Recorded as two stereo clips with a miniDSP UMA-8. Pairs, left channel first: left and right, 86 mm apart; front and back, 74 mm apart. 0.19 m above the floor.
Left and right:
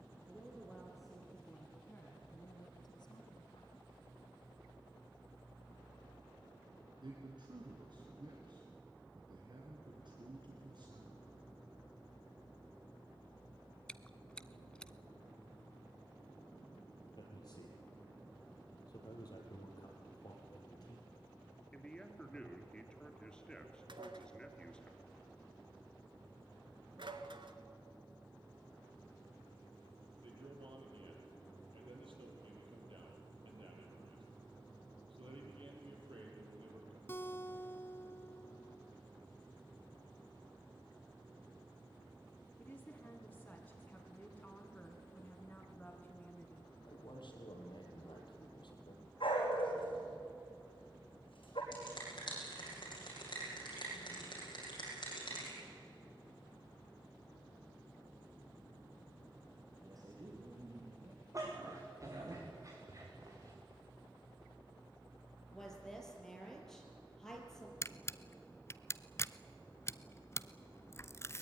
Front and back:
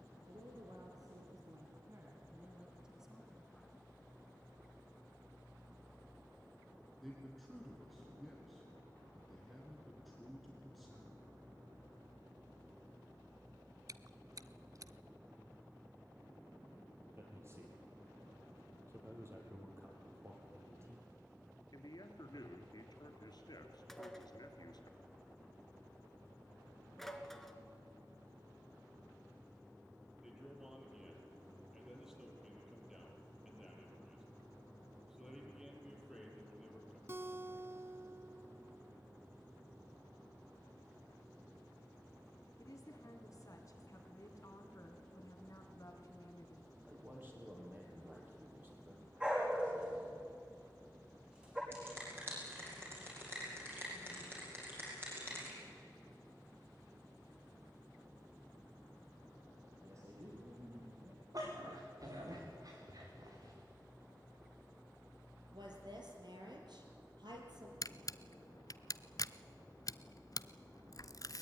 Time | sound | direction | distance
0.3 | a woman speaking | 165° right | 3.5 m
7.0 | a man speaking | 90° right | 2.5 m
13.9 | chewing | 165° left | 0.7 m
17.2 | a man speaking | 130° left | 5.5 m
21.7 | a man speaking | 10° left | 3 m
23.9 | dishes clattering | 85° right | 1.6 m
30.2 | a man speaking | 95° right | 5.5 m
37.1 | a guitar | 140° left | 0.7 m
42.6 | a woman speaking | 20° left | 2.5 m
46.8 | a man speaking | 120° left | 5.5 m
49.2 | a dog barking | 105° left | 6 m
51.7 | a finger snap | 120° left | 8.5 m
59.8 | a man speaking | 135° right | 5 m
61.3 | a dog barking | 140° right | 5.5 m
65.5 | a woman speaking | 175° left | 5 m
67.8 | a camera shutter | 30° left | 0.5 m